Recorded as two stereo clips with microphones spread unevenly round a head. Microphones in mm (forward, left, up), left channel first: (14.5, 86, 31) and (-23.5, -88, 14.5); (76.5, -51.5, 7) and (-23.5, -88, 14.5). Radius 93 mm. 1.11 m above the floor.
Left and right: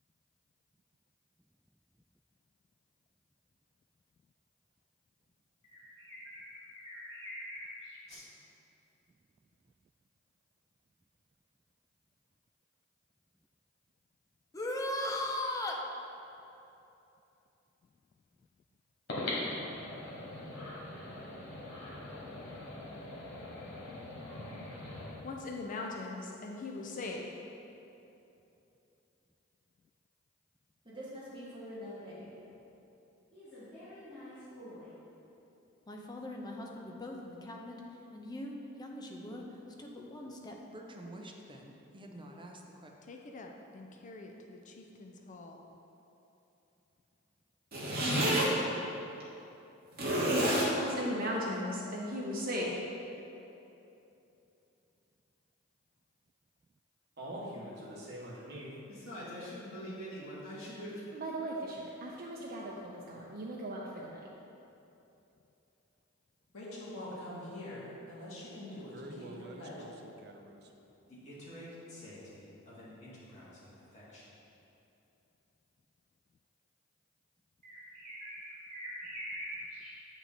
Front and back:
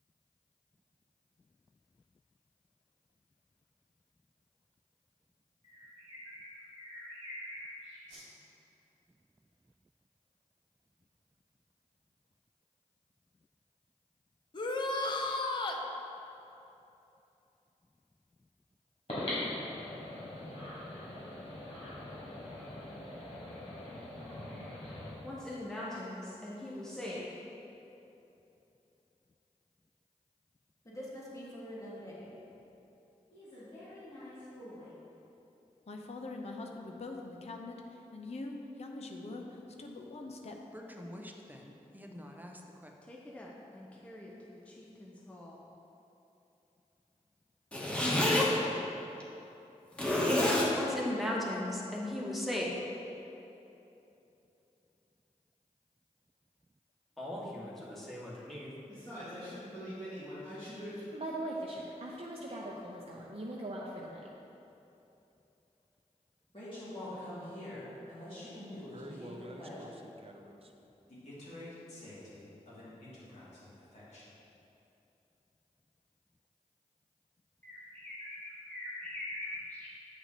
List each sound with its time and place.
5.6 s a bird: 145° left, 2 m
8.1 s a whoosh: 135° left, 2 m
14.5 s a shout: 5° left, 0.7 m
19.1 s breathing: 65° left, 1.5 m
25.2 s a woman speaking: 100° left, 0.5 m
30.9 s a woman speaking: 40° right, 1.7 m
33.3 s a woman speaking: 10° right, 2.5 m
35.9 s a woman speaking: 5° left, 0.7 m
40.7 s a woman speaking: 90° right, 0.6 m
43.0 s a woman speaking: 85° left, 0.5 m
47.7 s a zipper: 60° right, 1.3 m
50.7 s a woman speaking: 70° right, 1.3 m
57.2 s a man speaking: 65° right, 1.7 m
58.9 s a man speaking: 90° left, 2 m
61.1 s a woman speaking: 130° right, 0.6 m
66.5 s a woman speaking: 80° left, 2 m
68.9 s a man speaking: 125° right, 0.6 m
71.1 s a man speaking: 25° left, 2 m
77.6 s a bird: 55° right, 1.7 m